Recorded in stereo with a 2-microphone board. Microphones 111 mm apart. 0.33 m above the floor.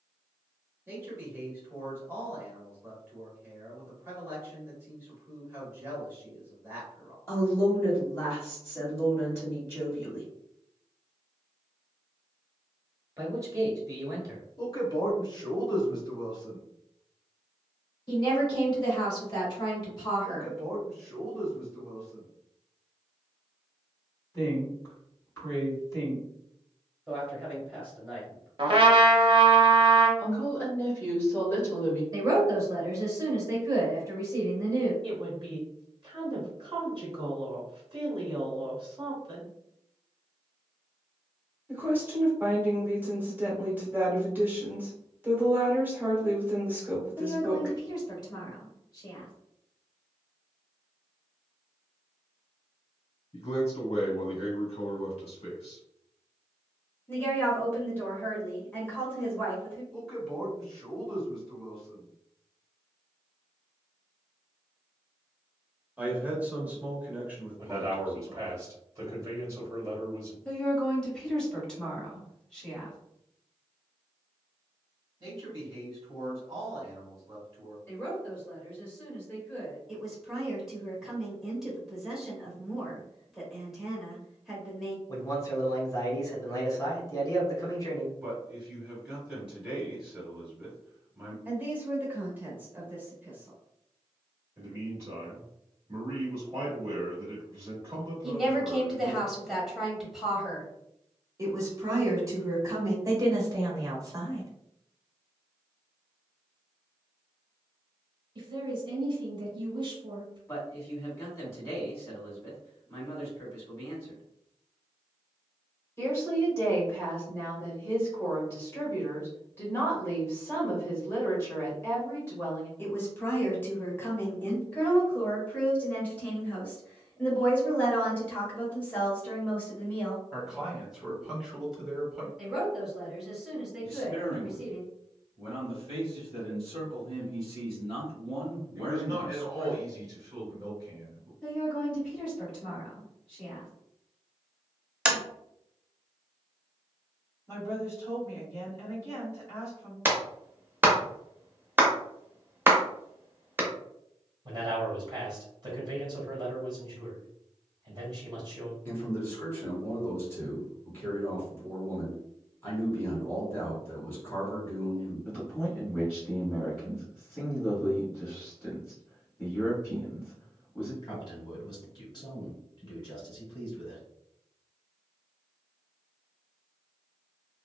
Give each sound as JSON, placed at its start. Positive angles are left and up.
{"t": 0.9, "sound": "a man speaking", "side_deg": -20, "distance_m": 1.3}
{"t": 7.3, "sound": "a woman speaking", "side_deg": 25, "distance_m": 2.0}
{"t": 13.2, "sound": "a man speaking", "side_deg": -30, "distance_m": 1.2}
{"t": 14.6, "sound": "a man speaking", "side_deg": 35, "distance_m": 1.2}
{"t": 18.1, "sound": "a woman speaking", "side_deg": 35, "distance_m": 1.9}
{"t": 20.2, "sound": "a man speaking", "side_deg": -5, "distance_m": 1.1}
{"t": 24.3, "sound": "a woman speaking", "side_deg": 25, "distance_m": 1.7}
{"t": 27.1, "sound": "a man speaking", "side_deg": -10, "distance_m": 1.2}
{"t": 28.6, "sound": "a trumpet", "side_deg": -50, "distance_m": 0.7}
{"t": 30.2, "sound": "a woman speaking", "side_deg": 20, "distance_m": 1.3}
{"t": 32.1, "sound": "a woman speaking", "side_deg": -30, "distance_m": 1.0}
{"t": 35.0, "sound": "a woman speaking", "side_deg": -40, "distance_m": 1.3}
{"t": 41.7, "sound": "a woman speaking", "side_deg": -15, "distance_m": 1.2}
{"t": 47.2, "sound": "a woman speaking", "side_deg": 35, "distance_m": 1.2}
{"t": 53.3, "sound": "a man speaking", "side_deg": 55, "distance_m": 1.9}
{"t": 57.1, "sound": "a woman speaking", "side_deg": 20, "distance_m": 0.9}
{"t": 59.9, "sound": "a man speaking", "side_deg": 5, "distance_m": 1.5}
{"t": 66.0, "sound": "a man speaking", "side_deg": -15, "distance_m": 0.9}
{"t": 67.6, "sound": "a man speaking", "side_deg": -30, "distance_m": 1.6}
{"t": 70.5, "sound": "a woman speaking", "side_deg": 5, "distance_m": 1.2}
{"t": 75.2, "sound": "a man speaking", "side_deg": -35, "distance_m": 1.5}
{"t": 77.9, "sound": "a woman speaking", "side_deg": 15, "distance_m": 1.3}
{"t": 79.9, "sound": "a woman speaking", "side_deg": -5, "distance_m": 1.0}
{"t": 85.1, "sound": "a man speaking", "side_deg": 30, "distance_m": 1.1}
{"t": 88.2, "sound": "a man speaking", "side_deg": -10, "distance_m": 1.2}
{"t": 91.5, "sound": "a woman speaking", "side_deg": -15, "distance_m": 0.9}
{"t": 94.6, "sound": "a man speaking", "side_deg": -25, "distance_m": 1.0}
{"t": 98.2, "sound": "a woman speaking", "side_deg": 0, "distance_m": 1.4}
{"t": 101.4, "sound": "a woman speaking", "side_deg": -30, "distance_m": 1.2}
{"t": 103.0, "sound": "a woman speaking", "side_deg": -30, "distance_m": 1.1}
{"t": 108.3, "sound": "a woman speaking", "side_deg": -45, "distance_m": 1.2}
{"t": 110.5, "sound": "a man speaking", "side_deg": 25, "distance_m": 1.6}
{"t": 116.0, "sound": "a woman speaking", "side_deg": 20, "distance_m": 1.2}
{"t": 122.8, "sound": "a woman speaking", "side_deg": 20, "distance_m": 0.9}
{"t": 124.7, "sound": "a woman speaking", "side_deg": 15, "distance_m": 1.3}
{"t": 130.3, "sound": "a man speaking", "side_deg": -5, "distance_m": 1.5}
{"t": 132.4, "sound": "a woman speaking", "side_deg": -5, "distance_m": 1.7}
{"t": 133.8, "sound": "a man speaking", "side_deg": 50, "distance_m": 1.8}
{"t": 138.8, "sound": "a man speaking", "side_deg": -30, "distance_m": 1.5}
{"t": 141.4, "sound": "a woman speaking", "side_deg": 10, "distance_m": 1.5}
{"t": 145.1, "sound": "tapping", "side_deg": -10, "distance_m": 0.6}
{"t": 147.5, "sound": "a woman speaking", "side_deg": 25, "distance_m": 1.7}
{"t": 150.1, "sound": "a clap", "side_deg": -20, "distance_m": 0.6}
{"t": 154.4, "sound": "a man speaking", "side_deg": -35, "distance_m": 1.6}
{"t": 158.8, "sound": "a man speaking", "side_deg": 20, "distance_m": 2.0}
{"t": 165.2, "sound": "a man speaking", "side_deg": 20, "distance_m": 1.4}
{"t": 171.0, "sound": "a man speaking", "side_deg": 40, "distance_m": 1.8}